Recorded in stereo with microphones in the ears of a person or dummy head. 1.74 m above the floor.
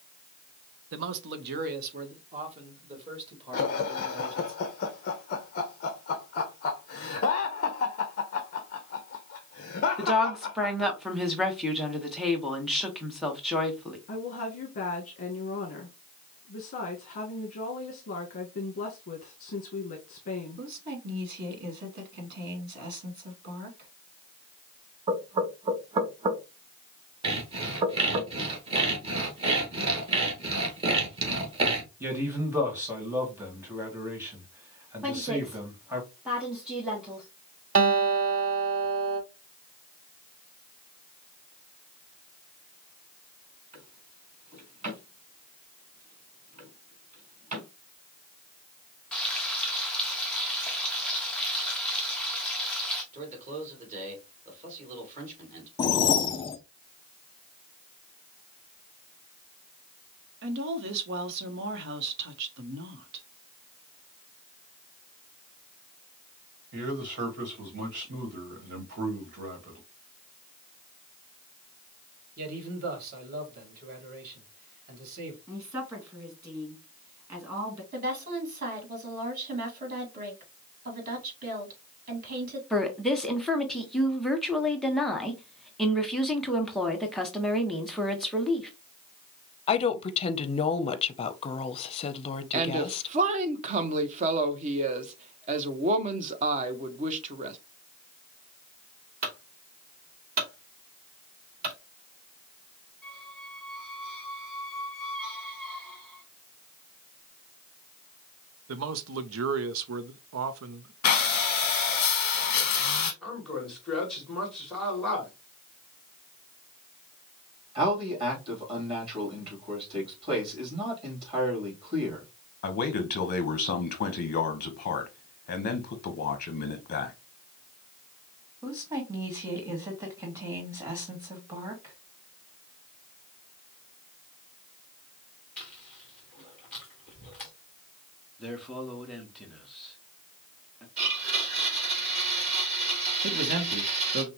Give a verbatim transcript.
The most luxurious were often the first two parts of the presentations. The dog sprang up from his refuge under the table and shook himself joyfully. I will have your badge and your honor. Besides, having the jolliest lark I've been blessed with since we licked Spain. Whose magnesia is it that contains essence of bark? Yet even thus I love them to adoration, and to save them I... Bad and stewed lentils. Toward the close of the day, the fussy little Frenchman entered. And all this while Sir Morehouse touched them not. Here the surface was much smoother and improved rapidly. Yet even thus I loved them to adoration, and to save. And he suffered for his deed, as all but the vessel inside was a large hermaphrodite brig of a Dutch build, and painted. For this infirmity you virtually deny in refusing to employ the customary means for its relief. I don't pretend to know much about girls, said Lord de and Guest. And a fine comely fellow he is, as a woman's eye would wish to rest. The most luxurious were often... I'm going to scratch as much as I like. How the act of unnatural intercourse takes place is not entirely clear. I waited till they were some twenty yards apart, and then put the watch a minute back. Whose magnesia is it that contains essence of bark? There followed emptiness. It was empty, but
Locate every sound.
0.9 s a man speaking: 75° right (ahead or behind), 0.6 m; by 4.5 s 25° right (ahead or behind), 2.5 m
3.5 s laughter: 50° left (ahead or behind), 0.7 m
10.0 s a woman speaking: centre (ahead or behind), 0.8 m
14.1 s a woman speaking: 50° left (ahead or behind), 1.4 m
20.6 s a woman speaking: 55° right (ahead or behind), 2.5 m
25.1 s knocking: 25° right (ahead or behind), 0.5 m
27.2 s sawing: 30° right (ahead or behind), 1.6 m
32.0 s a man speaking: 10° right (ahead or behind), 1.8 m
35.0 s a woman speaking: centre (ahead or behind), 1.0 m
37.8 s a guitar: 40° right (ahead or behind), 3 m
43.7 s a drawer: 35° right (ahead or behind), 3.5 m
49.1 s frying: 5° left (ahead or behind), 1.1 m
53.1 s a man speaking: 40° right (ahead or behind), 2.5 m
55.8 s a whoosh: 25° left (ahead or behind), 0.6 m
60.4 s a woman speaking: 65° right (ahead or behind), 1.0 m
66.7 s a man speaking: 55° right (ahead or behind), 1.3 m
72.4 s a man speaking: 50° right (ahead or behind), 2.5 m
75.5 s a woman speaking: 15° right (ahead or behind), 2.5 m
77.9 s a woman speaking: 50° right (ahead or behind), 2.5 m
82.7 s a woman speaking: centre (ahead or behind), 0.9 m
89.7 s a woman speaking: 35° left (ahead or behind), 0.6 m
92.5 s a woman speaking: 35° right (ahead or behind), 0.9 m
99.2 s a clunk: 40° right (ahead or behind), 2.5 m
103.0 s a squeak: centre (ahead or behind), 1.3 m
108.7 s a man speaking: 85° right, 0.6 m
111.0 s breathing: 60° left (ahead or behind), 1.0 m
113.2 s a man speaking: 5° left (ahead or behind), 2 m
117.8 s a man speaking: 25° right (ahead or behind), 2.5 m
122.6 s a man speaking: 55° left (ahead or behind), 1.0 m
128.6 s a woman speaking: 15° right (ahead or behind), 1.6 m
135.6 s chewing: 10° left (ahead or behind), 1.5 m
138.4 s a man speaking: centre (ahead or behind), 1.2 m
141.0 s a blender: 35° right (ahead or behind), 3 m
143.2 s a man speaking: 50° right (ahead or behind), 1.0 m